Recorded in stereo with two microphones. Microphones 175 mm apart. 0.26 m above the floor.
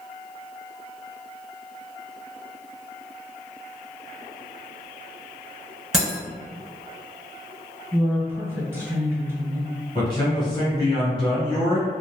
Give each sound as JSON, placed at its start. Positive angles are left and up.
{"t": 5.9, "sound": "breaking glass", "side_deg": 0, "distance_m": 1.2}
{"t": 7.9, "sound": "a woman speaking", "side_deg": -15, "distance_m": 1.4}
{"t": 9.9, "sound": "a man speaking", "side_deg": 25, "distance_m": 1.1}